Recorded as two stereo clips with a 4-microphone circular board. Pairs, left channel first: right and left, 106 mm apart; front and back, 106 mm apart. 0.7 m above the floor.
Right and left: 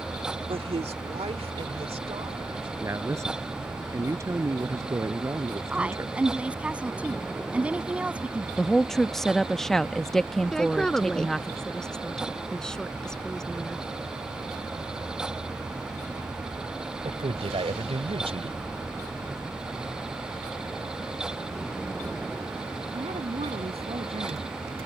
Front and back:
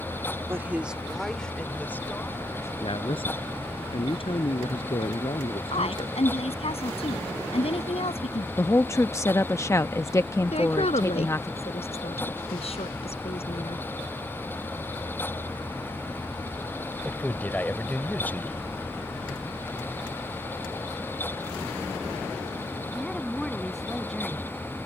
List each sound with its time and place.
0.5 s a woman speaking: 115° left; by 2.7 s 60° left
2.8 s a woman speaking: 30° left
5.7 s a woman speaking: 10° left
8.6 s a woman speaking: 10° right
10.5 s a woman speaking: 5° right
17.0 s a man speaking: 75° left
22.9 s a woman speaking: 85° left